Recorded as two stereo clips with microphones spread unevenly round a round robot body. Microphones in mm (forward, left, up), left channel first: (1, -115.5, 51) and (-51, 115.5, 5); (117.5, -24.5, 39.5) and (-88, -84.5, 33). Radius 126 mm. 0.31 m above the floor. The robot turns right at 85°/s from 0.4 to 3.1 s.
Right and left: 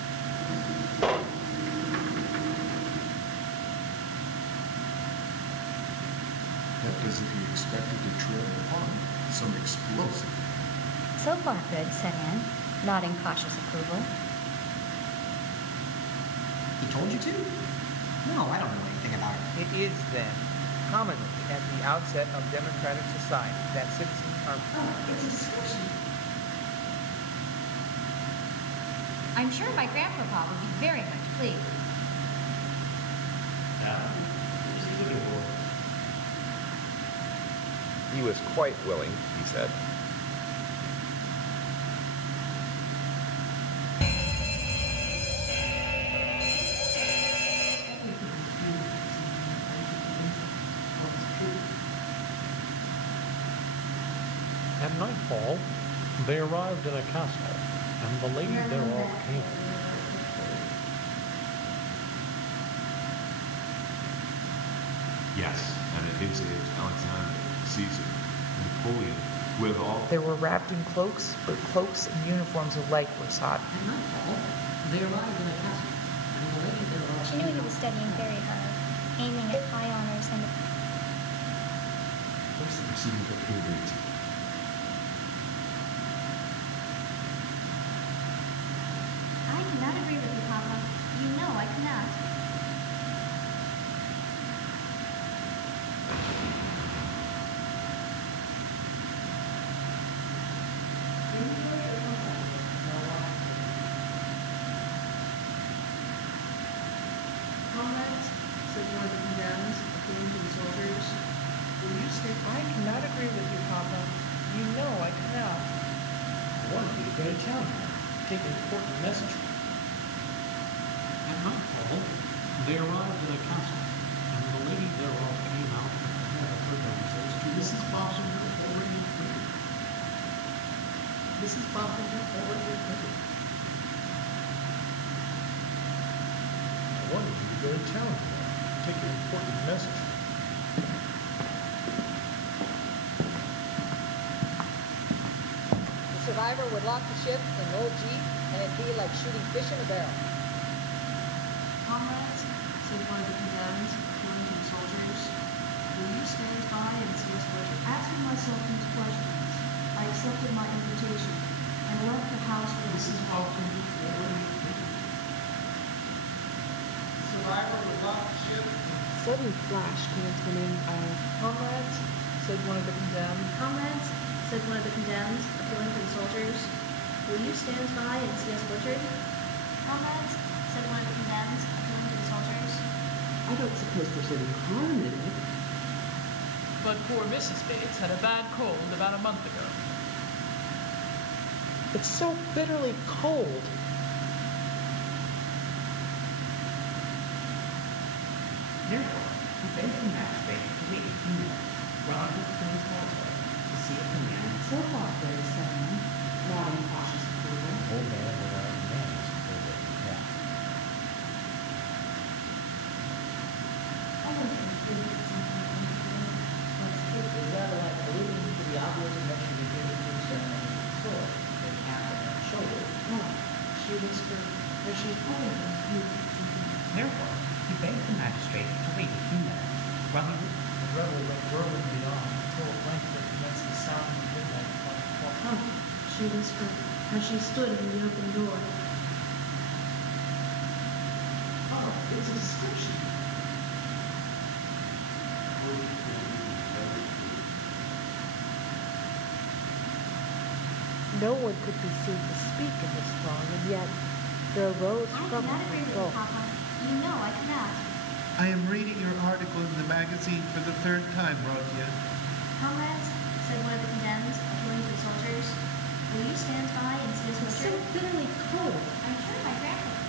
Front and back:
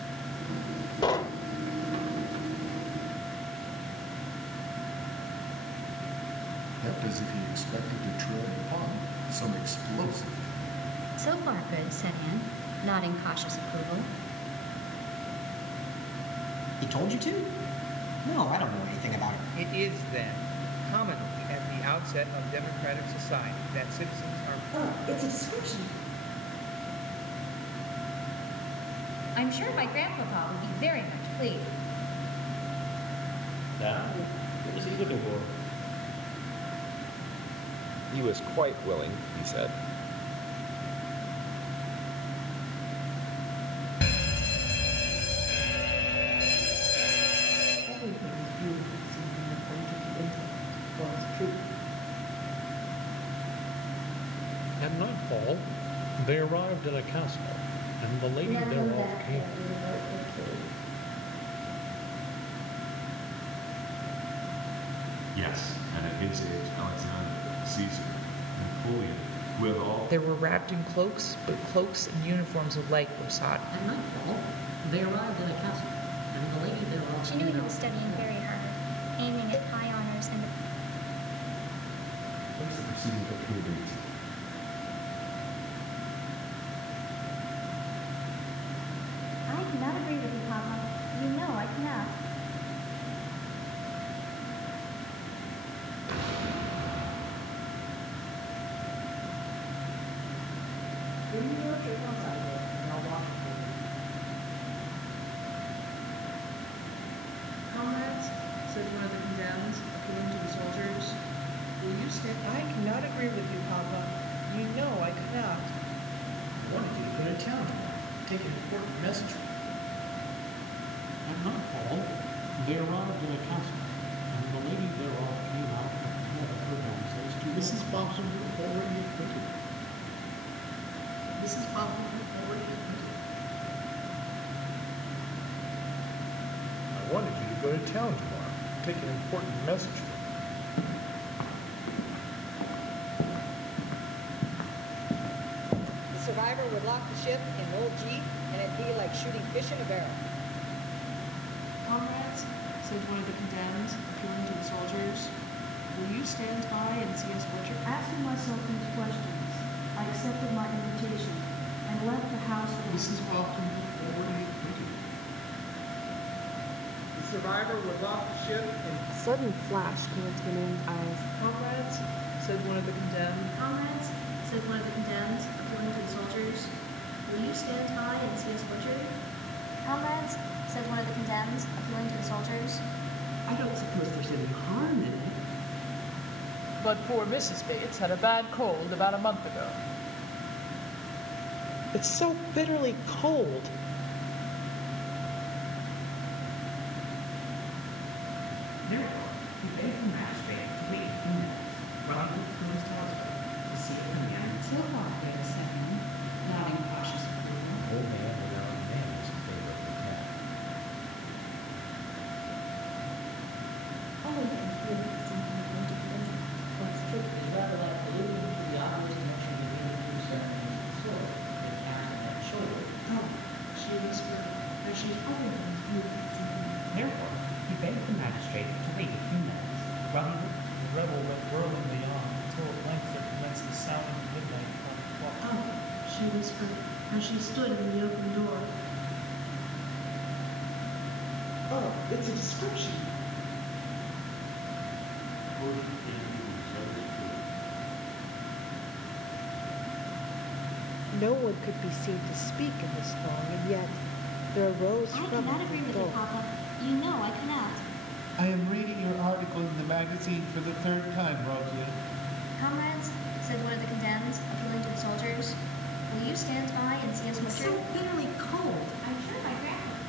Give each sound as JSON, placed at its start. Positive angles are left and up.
{"t": 1.0, "sound": "knocking", "azimuth_deg": 50, "distance_m": 0.6}
{"t": 6.8, "sound": "a man speaking", "azimuth_deg": 145, "distance_m": 2.5}
{"t": 11.2, "sound": "a woman speaking", "azimuth_deg": -170, "distance_m": 1.7}
{"t": 16.8, "sound": "a man speaking", "azimuth_deg": -45, "distance_m": 2.5}
{"t": 19.5, "sound": "a man speaking", "azimuth_deg": 165, "distance_m": 1.2}
{"t": 24.7, "sound": "a woman speaking", "azimuth_deg": -100, "distance_m": 8.0}
{"t": 29.4, "sound": "a woman speaking", "azimuth_deg": 65, "distance_m": 2.0}
{"t": 33.8, "sound": "a man speaking", "azimuth_deg": -50, "distance_m": 7.0}
{"t": 38.1, "sound": "a man speaking", "azimuth_deg": -175, "distance_m": 0.9}
{"t": 44.0, "sound": "a fire alarm", "azimuth_deg": -5, "distance_m": 4.0}
{"t": 47.9, "sound": "a woman speaking", "azimuth_deg": -85, "distance_m": 7.0}
{"t": 54.8, "sound": "a man speaking", "azimuth_deg": 20, "distance_m": 1.2}
{"t": 58.5, "sound": "a woman speaking", "azimuth_deg": -100, "distance_m": 9.0}
{"t": 65.3, "sound": "a man speaking", "azimuth_deg": -170, "distance_m": 3.0}
{"t": 70.1, "sound": "a woman speaking", "azimuth_deg": -165, "distance_m": 1.3}
{"t": 73.7, "sound": "a man speaking", "azimuth_deg": -125, "distance_m": 4.5}
{"t": 77.2, "sound": "a woman speaking", "azimuth_deg": -145, "distance_m": 1.6}
{"t": 79.5, "sound": "a cowbell", "azimuth_deg": 25, "distance_m": 1.3}
{"t": 82.6, "sound": "a man speaking", "azimuth_deg": 115, "distance_m": 1.9}
{"t": 89.5, "sound": "a woman speaking", "azimuth_deg": 95, "distance_m": 2.5}
{"t": 96.1, "sound": "an explosion", "azimuth_deg": -125, "distance_m": 9.0}
{"t": 101.3, "sound": "a woman speaking", "azimuth_deg": -95, "distance_m": 7.0}
{"t": 107.7, "sound": "a woman speaking", "azimuth_deg": -130, "distance_m": 5.0}
{"t": 112.4, "sound": "a woman speaking", "azimuth_deg": -135, "distance_m": 2.0}
{"t": 116.6, "sound": "a man speaking", "azimuth_deg": -140, "distance_m": 6.5}
{"t": 121.3, "sound": "a man speaking", "azimuth_deg": 130, "distance_m": 3.5}
{"t": 127.5, "sound": "a man speaking", "azimuth_deg": -105, "distance_m": 4.0}
{"t": 131.4, "sound": "a man speaking", "azimuth_deg": -175, "distance_m": 4.0}
{"t": 136.9, "sound": "a man speaking", "azimuth_deg": -60, "distance_m": 1.8}
{"t": 140.8, "sound": "footsteps", "azimuth_deg": 40, "distance_m": 5.5}
{"t": 146.1, "sound": "a woman speaking", "azimuth_deg": -155, "distance_m": 1.5}
{"t": 151.8, "sound": "a woman speaking", "azimuth_deg": -40, "distance_m": 3.0}
{"t": 157.8, "sound": "a woman speaking", "azimuth_deg": 110, "distance_m": 3.5}
{"t": 162.9, "sound": "a man speaking", "azimuth_deg": -25, "distance_m": 4.5}
{"t": 167.2, "sound": "a woman speaking", "azimuth_deg": -65, "distance_m": 5.5}
{"t": 169.1, "sound": "a woman speaking", "azimuth_deg": -115, "distance_m": 1.0}
{"t": 171.4, "sound": "a woman speaking", "azimuth_deg": 0, "distance_m": 1.7}
{"t": 173.6, "sound": "a woman speaking", "azimuth_deg": -165, "distance_m": 5.0}
{"t": 179.8, "sound": "a woman speaking", "azimuth_deg": -60, "distance_m": 2.5}
{"t": 183.5, "sound": "a woman speaking", "azimuth_deg": 175, "distance_m": 3.5}
{"t": 186.8, "sound": "a woman speaking", "azimuth_deg": -60, "distance_m": 1.5}
{"t": 191.9, "sound": "a woman speaking", "azimuth_deg": -10, "distance_m": 1.1}
{"t": 198.9, "sound": "a man speaking", "azimuth_deg": 45, "distance_m": 5.5}
{"t": 204.6, "sound": "a woman speaking", "azimuth_deg": 5, "distance_m": 6.0}
{"t": 207.8, "sound": "a man speaking", "azimuth_deg": 0, "distance_m": 2.0}
{"t": 214.2, "sound": "a woman speaking", "azimuth_deg": -100, "distance_m": 9.5}
{"t": 217.3, "sound": "a man speaking", "azimuth_deg": -140, "distance_m": 9.5}
{"t": 223.1, "sound": "a woman speaking", "azimuth_deg": 15, "distance_m": 6.5}
{"t": 225.3, "sound": "a woman speaking", "azimuth_deg": 45, "distance_m": 4.0}
{"t": 226.9, "sound": "a man speaking", "azimuth_deg": 140, "distance_m": 1.9}
{"t": 230.7, "sound": "a man speaking", "azimuth_deg": -125, "distance_m": 2.5}
{"t": 235.4, "sound": "a woman speaking", "azimuth_deg": -175, "distance_m": 5.5}
{"t": 241.7, "sound": "a woman speaking", "azimuth_deg": -50, "distance_m": 9.5}
{"t": 245.6, "sound": "a man speaking", "azimuth_deg": -40, "distance_m": 3.0}
{"t": 251.1, "sound": "a woman speaking", "azimuth_deg": 20, "distance_m": 0.9}
{"t": 255.1, "sound": "a woman speaking", "azimuth_deg": -50, "distance_m": 3.5}
{"t": 258.4, "sound": "a man speaking", "azimuth_deg": 135, "distance_m": 1.9}
{"t": 262.6, "sound": "a woman speaking", "azimuth_deg": -30, "distance_m": 3.0}
{"t": 267.4, "sound": "a woman speaking", "azimuth_deg": 45, "distance_m": 3.5}
{"t": 269.0, "sound": "a woman speaking", "azimuth_deg": 150, "distance_m": 2.5}